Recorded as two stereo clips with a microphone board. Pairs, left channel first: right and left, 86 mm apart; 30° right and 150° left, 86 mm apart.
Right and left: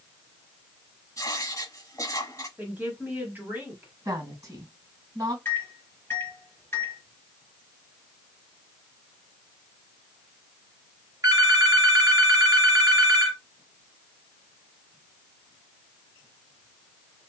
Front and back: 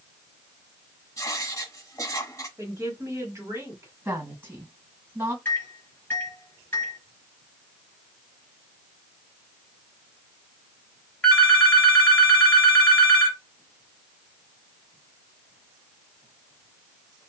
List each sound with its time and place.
1.2 s writing: 60° right, 1.0 m
2.6 s a woman speaking: 140° left, 1.3 m
4.0 s a woman speaking: 95° left, 1.7 m
5.5 s a microwave: 65° right, 1.1 m
11.2 s a phone ringing: 50° left, 2.0 m